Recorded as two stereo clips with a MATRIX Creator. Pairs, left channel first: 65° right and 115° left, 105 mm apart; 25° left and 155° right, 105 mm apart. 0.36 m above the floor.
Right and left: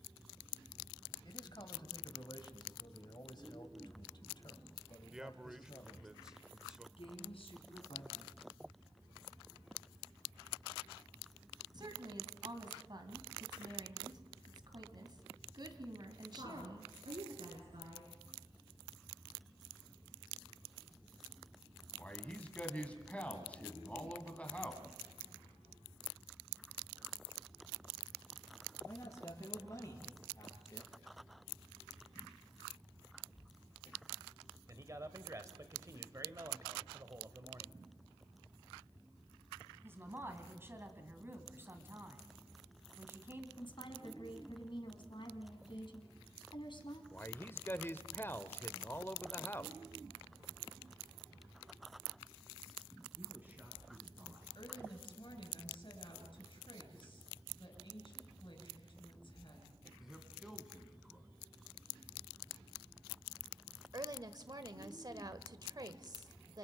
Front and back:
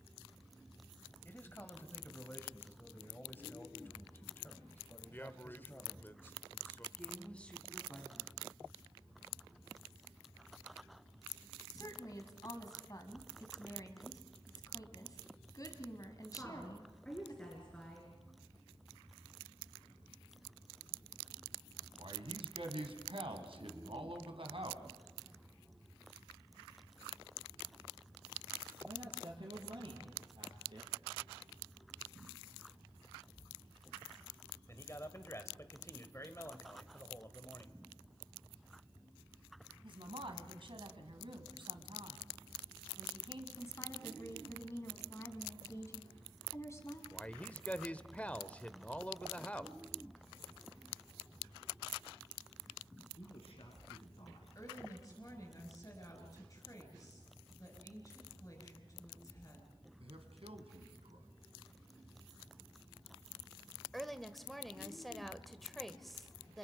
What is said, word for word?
It is common to think of relations as though they always held between two terms, but the operation commences. Certainly it's honest fun, it's merriment, it's quaintness, good humor, and cheering. Are you satisfied? Why, he's got his pals hidden all over the house. Why not stuff him with money? asked Dick. Then he got up and dressed, but continued very melancholy for the whole of the morning. His mamma had been shut up in her room for some time. When she came, in spite of her great her demeanor was lively and engaging, and her smile. Why, he's got his pals hidden all over the house. Early next morning, I set out to trace the ancient glacier to its head. They have filled it. Early next morning, I set out to trace the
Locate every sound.
1.2 s a man speaking: 40° right, 2 m
5.1 s a man speaking: 40° left, 1.0 m
7.0 s a woman speaking: 55° right, 3 m
11.7 s a woman speaking: 75° left, 2.5 m
16.4 s a woman speaking: 100° left, 4.5 m
21.9 s a man speaking: 140° right, 2.5 m
28.9 s a man speaking: 125° right, 7.5 m
34.7 s a man speaking: 70° left, 1.5 m
39.8 s a woman speaking: straight behind, 2.5 m
43.6 s a woman speaking: 35° right, 3 m
47.1 s a man speaking: 35° right, 0.8 m
53.2 s a man speaking: 40° left, 4.5 m
54.5 s a woman speaking: 35° right, 5 m
60.0 s a man speaking: 160° right, 3 m
63.9 s a woman speaking: 110° left, 1.2 m